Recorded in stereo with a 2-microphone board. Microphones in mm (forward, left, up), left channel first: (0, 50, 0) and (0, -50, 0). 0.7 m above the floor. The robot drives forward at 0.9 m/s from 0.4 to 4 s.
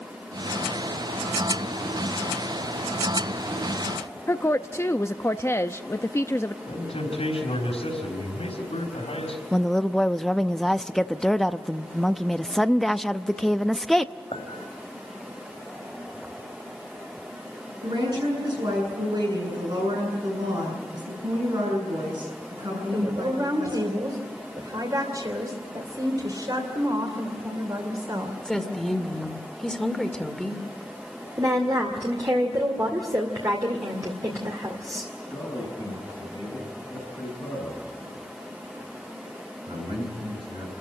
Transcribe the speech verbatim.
Her court, too, was a cortege with the features of a temptation or necessity. When the little boy was rubbing his eyes to get the dirt out of them, the monkey made a sudden dash out of the cave and escaped. The rancher and his wife were waiting at the lower end of the lawn as the Pony Rider boys, accompanied by round tables with high-back chairs that seemed to shut them off from playing by themselves. Says the Indian. He's hungry, Toby. The man laughed and carried little water-soaked Raggedy Andy into the house.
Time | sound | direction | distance
4.3 | a woman speaking | 25° left (ahead or behind) | 0.5 m
6.7 | a man speaking | 80° left | 4.5 m
9.5 | a woman speaking | 5° left (ahead or behind) | 0.5 m
14.3 | a clink | 70° left (ahead or behind) | 3 m
17.8 | a woman speaking | 45° right (ahead or behind) | 7.5 m
22.9 | a woman speaking | 35° right (ahead or behind) | 3 m
28.4 | a woman speaking | 5° left (ahead or behind) | 2 m
31.4 | a woman speaking | 35° right (ahead or behind) | 2 m
35.3 | a man speaking | 25° left (ahead or behind) | 8.5 m
39.7 | a man speaking | 55° right (ahead or behind) | 10 m